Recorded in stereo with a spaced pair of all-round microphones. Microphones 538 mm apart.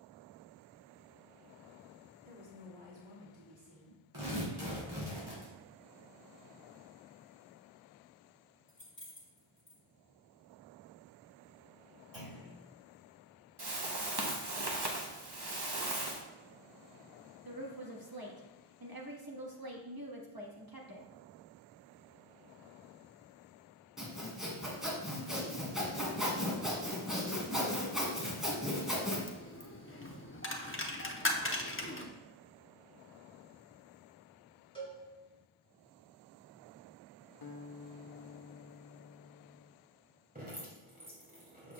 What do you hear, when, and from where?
2.2 s a woman speaking: 40° right (ahead or behind), 1.1 m; by 5.1 s 65° right (ahead or behind), 2.5 m
4.1 s tearing paper: 45° right (ahead or behind), 2.5 m
8.7 s keys jangling: 85° left, 1.6 m
12.1 s a clunk: 85° right, 3 m
13.6 s a whoosh: 45° right (ahead or behind), 0.8 m
17.4 s a woman speaking: 40° right (ahead or behind), 1.3 m
24.0 s sawing: centre (ahead or behind), 1.9 m
29.3 s a dropped coin: 25° left (ahead or behind), 0.7 m
34.8 s a cowbell: 10° left (ahead or behind), 2.0 m
37.4 s a guitar: 45° left (ahead or behind), 0.6 m
40.4 s dripping: 15° right (ahead or behind), 2.5 m